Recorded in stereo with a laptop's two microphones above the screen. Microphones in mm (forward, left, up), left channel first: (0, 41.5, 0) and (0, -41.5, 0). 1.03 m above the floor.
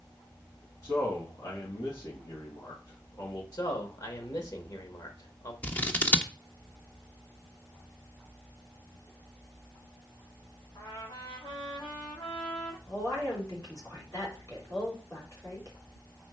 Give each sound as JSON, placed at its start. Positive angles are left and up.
{"t": 0.8, "sound": "a man speaking", "side_deg": 55, "distance_m": 2.0}
{"t": 3.5, "sound": "a man speaking", "side_deg": 50, "distance_m": 1.9}
{"t": 5.6, "sound": "scissors", "side_deg": 20, "distance_m": 0.9}
{"t": 10.8, "sound": "a trumpet", "side_deg": 70, "distance_m": 2.0}
{"t": 12.9, "sound": "a woman speaking", "side_deg": 40, "distance_m": 3.0}